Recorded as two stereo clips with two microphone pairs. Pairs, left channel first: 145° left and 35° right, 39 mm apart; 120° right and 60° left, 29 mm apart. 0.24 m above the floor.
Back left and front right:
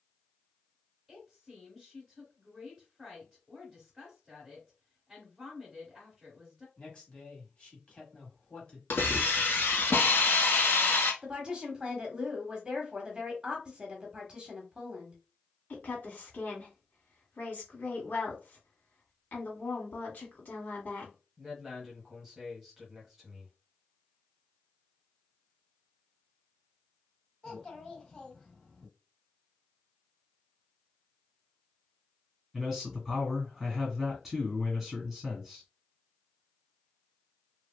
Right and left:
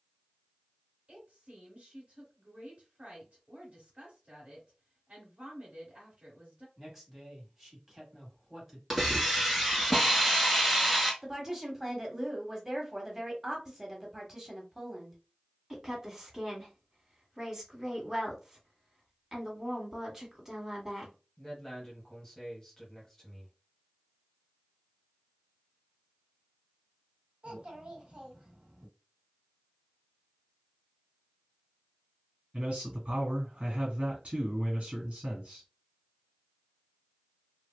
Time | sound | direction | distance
1.1 | a woman speaking | 45° left | 1.7 m
6.8 | a man speaking | 125° left | 1.7 m
8.9 | a hiss | 145° left | 1.0 m
11.2 | a woman speaking | 5° left | 1.1 m
15.7 | a woman speaking | 130° left | 1.4 m
21.4 | a man speaking | 95° right | 1.4 m
27.4 | a child speaking | 85° left | 1.5 m
32.5 | a man speaking | 45° left | 2 m